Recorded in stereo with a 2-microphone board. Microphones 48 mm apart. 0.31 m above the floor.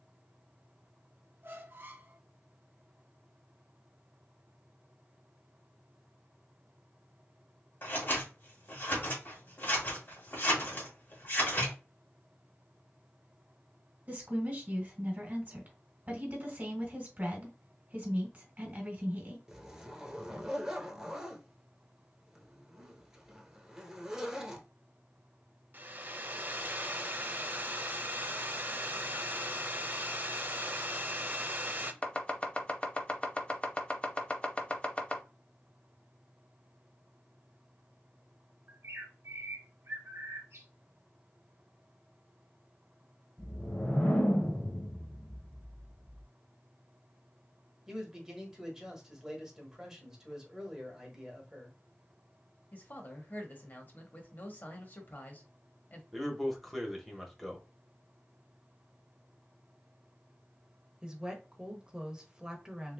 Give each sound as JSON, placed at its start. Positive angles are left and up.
{"t": 1.4, "sound": "a squeak", "side_deg": -45, "distance_m": 0.6}
{"t": 7.8, "sound": "scissors", "side_deg": 45, "distance_m": 1.9}
{"t": 14.1, "sound": "a woman speaking", "side_deg": -30, "distance_m": 1.7}
{"t": 19.5, "sound": "a zipper", "side_deg": -15, "distance_m": 0.8}
{"t": 25.7, "sound": "a hair dryer", "side_deg": -40, "distance_m": 0.5}
{"t": 32.0, "sound": "chopping", "side_deg": 25, "distance_m": 0.6}
{"t": 38.7, "sound": "a bird", "side_deg": -70, "distance_m": 0.9}
{"t": 43.4, "sound": "a whoosh", "side_deg": 40, "distance_m": 0.8}
{"t": 47.9, "sound": "a man speaking", "side_deg": -10, "distance_m": 1.3}
{"t": 52.7, "sound": "a man speaking", "side_deg": 40, "distance_m": 1.1}
{"t": 56.1, "sound": "a man speaking", "side_deg": 5, "distance_m": 1.1}
{"t": 61.0, "sound": "a woman speaking", "side_deg": -15, "distance_m": 0.9}